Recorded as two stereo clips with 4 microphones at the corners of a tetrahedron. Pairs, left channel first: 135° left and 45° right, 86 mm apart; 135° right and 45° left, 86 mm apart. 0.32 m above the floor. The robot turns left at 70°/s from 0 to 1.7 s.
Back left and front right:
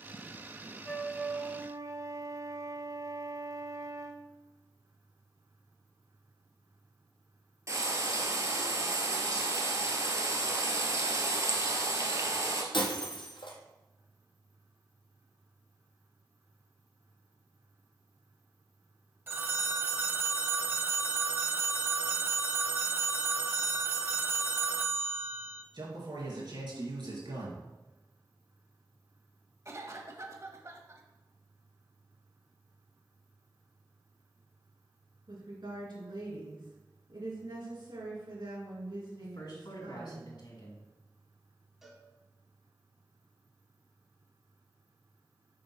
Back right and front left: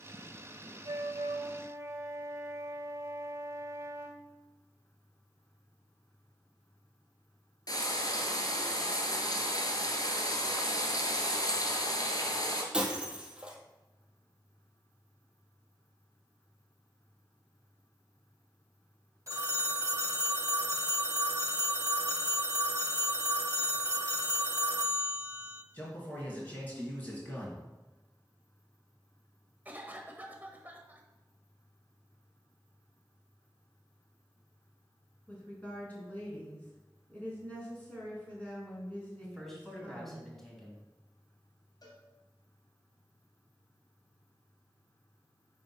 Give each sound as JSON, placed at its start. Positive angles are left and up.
{"t": 0.8, "sound": "a flute", "azimuth_deg": 55, "distance_m": 0.8}
{"t": 7.7, "sound": "frying", "azimuth_deg": -95, "distance_m": 1.4}
{"t": 12.7, "sound": "breaking glass", "azimuth_deg": 125, "distance_m": 1.6}
{"t": 19.3, "sound": "a phone ringing", "azimuth_deg": 10, "distance_m": 0.6}
{"t": 25.7, "sound": "a man speaking", "azimuth_deg": -65, "distance_m": 3.5}
{"t": 29.6, "sound": "a cough", "azimuth_deg": -15, "distance_m": 1.2}
{"t": 35.3, "sound": "a woman speaking", "azimuth_deg": -65, "distance_m": 3.5}
{"t": 39.2, "sound": "a man speaking", "azimuth_deg": 140, "distance_m": 2.5}
{"t": 41.8, "sound": "a cowbell", "azimuth_deg": -130, "distance_m": 2.0}